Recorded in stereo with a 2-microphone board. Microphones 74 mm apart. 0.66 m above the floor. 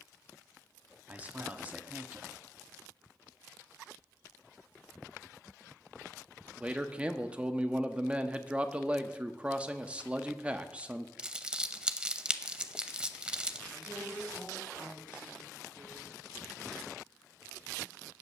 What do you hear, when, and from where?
1.1 s a man speaking: 20° right (ahead or behind), 1.1 m
6.6 s a man speaking: 15° right (ahead or behind), 0.7 m
11.2 s crumpling: 10° right (ahead or behind), 0.5 m
13.7 s a woman speaking: 10° right (ahead or behind), 5 m